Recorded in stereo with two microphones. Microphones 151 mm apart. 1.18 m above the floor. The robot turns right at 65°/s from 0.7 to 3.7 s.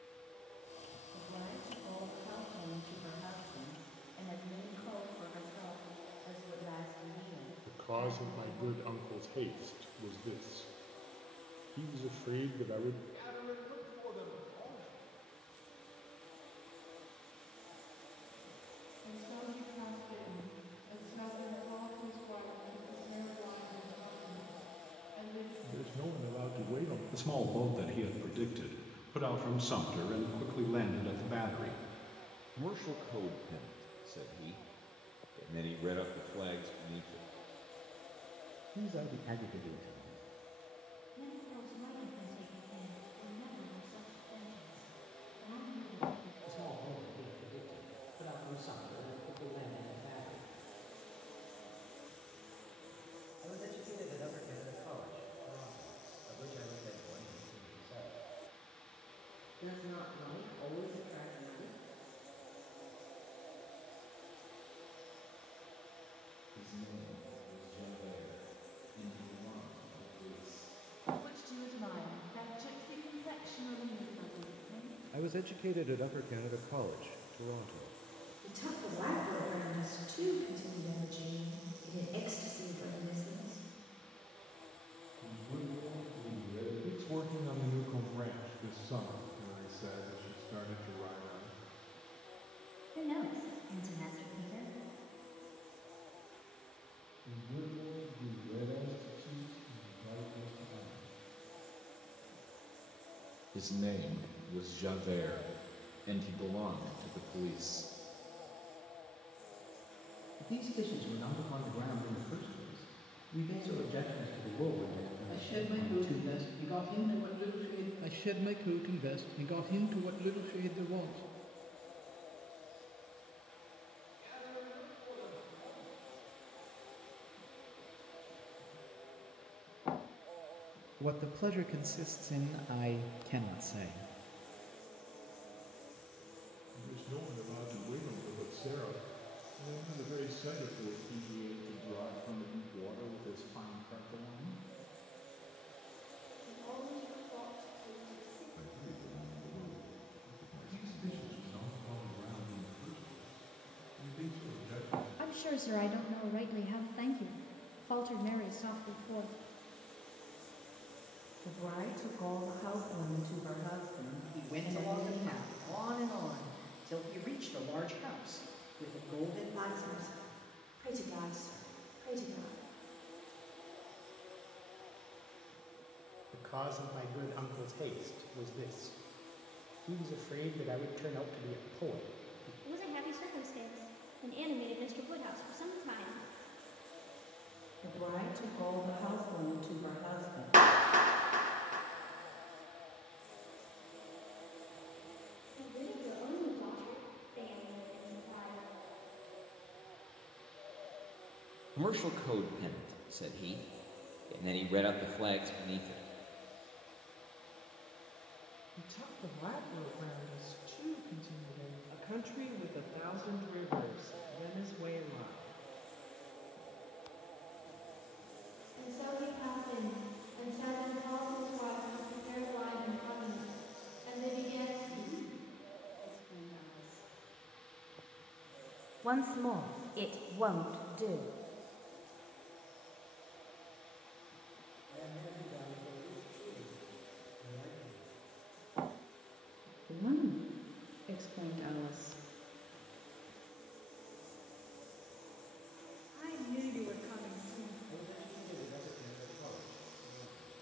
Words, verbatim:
Oblige all California to her husband, and as many clothes for herself as would last a year. The cause of my good uncle's haste was this. He was afraid that I would gather and cook for them all night. And so he hath written, as having called his wife to prepare wine in the husband. And when there's no one allowed to wait on the small boat that he had predicted put out from Sumter and quickly landed at the Battery. Commercial code pennant, said he, and then he read up the flags beneath it. These are the aggravating terms. Many folks might have been taken in, but never with such vengeance. Now you will. The small boat that he had predicted put out from Sumter and quickly landed at the Battery. I was educated at Upper Canada College, Toronto, of which I was head boy in eighteen eighty-seven. Does not light always attract night? His name was Javert, and he belonged to the police. Which do you admire, that gypsy complexion or the newfangled paint? I was educated at Upper Canada College, Toronto. He took the white girl very nice too, continued Emma Jane, in an ecstasy of reminiscence. It's working on the Newcomb Ranch this summer, Mary said as she started to ride out. Who knows? Answered Master Peter. And Woodward grew red as to cheek and white as to eye. His name was Javert, and he belonged to the police. If these fishes were not upon the ground in the first place, we base our objections to the whirlwind explanation. I shed my coat and vest and got him to what little shade. I shed my coat and vest and got him to what little shade there was. What the pleasure consists in, I cannot say. There's no one allowed to wait on her but Sarah. And then the very sight of her P G A to draw it from the deep water with his fine crackle line. He always forgot to pay gypsy. I hurried along the road. These fishes were not upon the ground in the first place. We base our objections. I'm sure, sir, I don't know rightly how to thank you, faltered Mary softly forth. The bride took all the house women to her husband. He went along the path, on and on, till he reached a large house with a golden licence. Pray to God, sir. Pray to God. The cause of my good uncle's haste was this. He was afraid that I would turn out to be a poet. It was a happy circumstance, and animated Mister Woodhouse for some time. The bride took all the house women to her husband. Get rid of your only daughter? Family inquired. Commercial code pennant, said he, and then he read up the flags beneath it. He took the white girl round us too, continued him. A country with a thousand rivers, Venezuela. And so he passed in, and sat and called his wife to prepare wine in the oven, and they began to eat, explained Alice. Once more, it won't do. I am heading down for this shooting. Enlighten me. One, explained Alice. I knew you were coming soon. I was educated at Upper Canada College.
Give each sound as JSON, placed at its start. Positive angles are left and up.
{"t": 1.1, "sound": "a woman speaking", "azimuth_deg": -140, "distance_m": 2.5}
{"t": 7.7, "sound": "a man speaking", "side_deg": -40, "distance_m": 0.7}
{"t": 13.1, "sound": "a man speaking", "side_deg": 40, "distance_m": 2.5}
{"t": 19.0, "sound": "a woman speaking", "side_deg": 65, "distance_m": 3.0}
{"t": 25.6, "sound": "a man speaking", "side_deg": -35, "distance_m": 0.7}
{"t": 27.1, "sound": "a man speaking", "side_deg": -5, "distance_m": 1.2}
{"t": 32.6, "sound": "a man speaking", "side_deg": -30, "distance_m": 0.5}
{"t": 38.8, "sound": "a man speaking", "side_deg": -85, "distance_m": 0.6}
{"t": 41.2, "sound": "a woman speaking", "side_deg": 65, "distance_m": 2.5}
{"t": 46.5, "sound": "a man speaking", "side_deg": 50, "distance_m": 3.0}
{"t": 53.4, "sound": "a man speaking", "side_deg": -5, "distance_m": 2.5}
{"t": 59.6, "sound": "a woman speaking", "side_deg": 90, "distance_m": 2.0}
{"t": 66.5, "sound": "a man speaking", "side_deg": 80, "distance_m": 3.5}
{"t": 71.2, "sound": "a woman speaking", "side_deg": 25, "distance_m": 2.0}
{"t": 75.1, "sound": "a man speaking", "side_deg": -70, "distance_m": 0.5}
{"t": 78.4, "sound": "a woman speaking", "side_deg": -30, "distance_m": 4.0}
{"t": 85.2, "sound": "a man speaking", "side_deg": 0, "distance_m": 4.5}
{"t": 86.8, "sound": "a man speaking", "side_deg": -25, "distance_m": 1.2}
{"t": 93.0, "sound": "a woman speaking", "side_deg": 5, "distance_m": 4.0}
{"t": 97.2, "sound": "a man speaking", "side_deg": -75, "distance_m": 1.9}
{"t": 103.5, "sound": "a man speaking", "side_deg": -25, "distance_m": 1.0}
{"t": 110.4, "sound": "a man speaking", "side_deg": 35, "distance_m": 1.4}
{"t": 115.3, "sound": "a man speaking", "side_deg": 30, "distance_m": 3.5}
{"t": 118.0, "sound": "a man speaking", "side_deg": -80, "distance_m": 0.7}
{"t": 124.2, "sound": "a man speaking", "side_deg": 85, "distance_m": 4.5}
{"t": 131.0, "sound": "a man speaking", "side_deg": -85, "distance_m": 0.5}
{"t": 136.7, "sound": "a man speaking", "side_deg": -40, "distance_m": 1.1}
{"t": 140.8, "sound": "a man speaking", "side_deg": 25, "distance_m": 1.1}
{"t": 146.4, "sound": "a woman speaking", "side_deg": 5, "distance_m": 5.0}
{"t": 148.6, "sound": "a man speaking", "side_deg": 75, "distance_m": 1.4}
{"t": 150.6, "sound": "a man speaking", "side_deg": -10, "distance_m": 2.5}
{"t": 155.2, "sound": "a woman speaking", "side_deg": 60, "distance_m": 0.8}
{"t": 161.4, "sound": "a woman speaking", "side_deg": 25, "distance_m": 1.7}
{"t": 164.3, "sound": "a man speaking", "side_deg": -5, "distance_m": 1.7}
{"t": 169.6, "sound": "a woman speaking", "side_deg": -25, "distance_m": 3.0}
{"t": 176.3, "sound": "a man speaking", "side_deg": -25, "distance_m": 1.1}
{"t": 182.7, "sound": "a woman speaking", "side_deg": -50, "distance_m": 1.3}
{"t": 187.8, "sound": "a woman speaking", "side_deg": 65, "distance_m": 3.0}
{"t": 190.5, "sound": "a clap", "side_deg": -55, "distance_m": 0.9}
{"t": 195.6, "sound": "a woman speaking", "side_deg": 80, "distance_m": 5.5}
{"t": 201.8, "sound": "a man speaking", "side_deg": -40, "distance_m": 0.8}
{"t": 208.8, "sound": "a woman speaking", "side_deg": 35, "distance_m": 1.2}
{"t": 211.9, "sound": "a woman speaking", "side_deg": -55, "distance_m": 1.2}
{"t": 218.8, "sound": "a woman speaking", "side_deg": 45, "distance_m": 5.0}
{"t": 224.9, "sound": "a woman speaking", "side_deg": 35, "distance_m": 2.0}
{"t": 229.0, "sound": "a woman speaking", "side_deg": -10, "distance_m": 0.8}
{"t": 234.9, "sound": "a man speaking", "side_deg": 25, "distance_m": 4.0}
{"t": 239.9, "sound": "a woman speaking", "side_deg": -60, "distance_m": 1.2}
{"t": 246.1, "sound": "a woman speaking", "side_deg": -5, "distance_m": 2.0}
{"t": 247.9, "sound": "a man speaking", "side_deg": 75, "distance_m": 2.5}